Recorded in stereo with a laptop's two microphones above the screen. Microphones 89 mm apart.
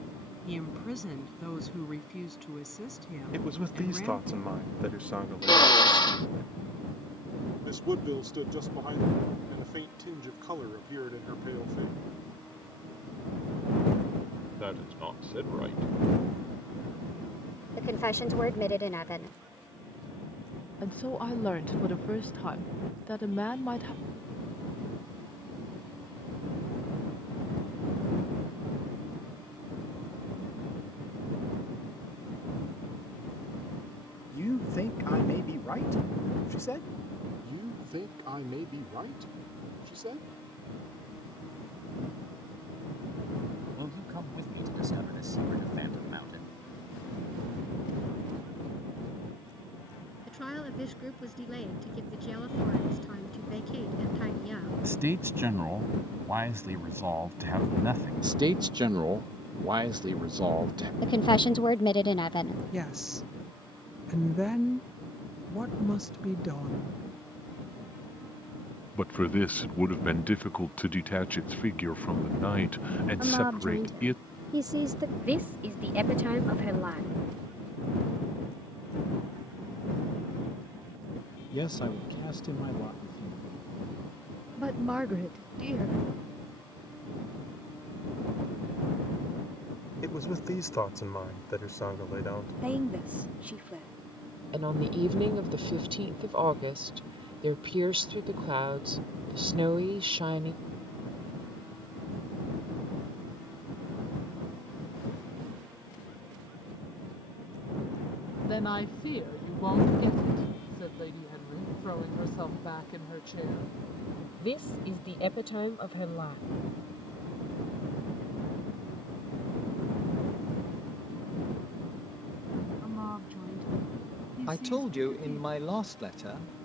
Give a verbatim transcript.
He imprisoned those who refused to assist him. It was with these thoughts in mind that Usanga lay. Miss Woodville stood just behind him, and a faint tinge of color appeared in her pale face. That is not said right. The confessions were admitted in evidence. And so I learned for the first time that a man might have... You think I may be right? She said. You think I may be right? She said. Will you come with me to discover the secret of Phantom Mountain? The trial of this group was delayed to give the jail authorities time to vacate and tidy up. The States General wisely resolved to have nothing. The States General wisely resolved to... The confessions were admitted in evidence. Yes. And then, what must be done? But for this, it would have been difficult to detach its figure from the night and separate it. He sees that this is the epitome of her life. Yes, I will cast in my lot with you. But Margaret, dear... It was with these thoughts in mind that Usanga lay down. Saying this, she fled. And on the evening of the fifteenth of August, there pierced through the clouds the snowy, shining... Then I fear you won't get it, said Lady Henry, throwing herself back in her chair. This is the epitome of her life. I told you in my last letter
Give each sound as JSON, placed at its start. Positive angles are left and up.
{"t": 0.5, "sound": "a woman speaking", "side_deg": 0}
{"t": 3.3, "sound": "a man speaking", "side_deg": -15}
{"t": 5.4, "sound": "a drill", "side_deg": 55}
{"t": 7.6, "sound": "a man speaking", "side_deg": -55}
{"t": 14.6, "sound": "a man speaking", "side_deg": -15}
{"t": 17.8, "sound": "a woman speaking", "side_deg": 30}
{"t": 20.8, "sound": "a woman speaking", "side_deg": 15}
{"t": 34.3, "sound": "a man speaking", "side_deg": 30}
{"t": 37.4, "sound": "a man speaking", "side_deg": -80}
{"t": 43.8, "sound": "a man speaking", "side_deg": -40}
{"t": 50.3, "sound": "a woman speaking", "side_deg": 5}
{"t": 54.8, "sound": "a man speaking", "side_deg": -30}
{"t": 58.2, "sound": "a man speaking", "side_deg": -55}
{"t": 61.0, "sound": "a woman speaking", "side_deg": 60}
{"t": 62.7, "sound": "a woman speaking", "side_deg": -5}
{"t": 69.0, "sound": "a man speaking", "side_deg": 15}
{"t": 73.2, "sound": "a woman speaking", "side_deg": -45}
{"t": 75.2, "sound": "a woman speaking", "side_deg": -20}
{"t": 81.5, "sound": "a man speaking", "side_deg": 50}
{"t": 84.6, "sound": "a woman speaking", "side_deg": -10}
{"t": 90.0, "sound": "a man speaking", "side_deg": 35}
{"t": 92.6, "sound": "a woman speaking", "side_deg": -15}
{"t": 94.5, "sound": "a woman speaking", "side_deg": -80}
{"t": 108.5, "sound": "a woman speaking", "side_deg": 55}
{"t": 114.4, "sound": "a woman speaking", "side_deg": 80}
{"t": 122.8, "sound": "a woman speaking", "side_deg": -15}
{"t": 124.5, "sound": "a man speaking", "side_deg": 0}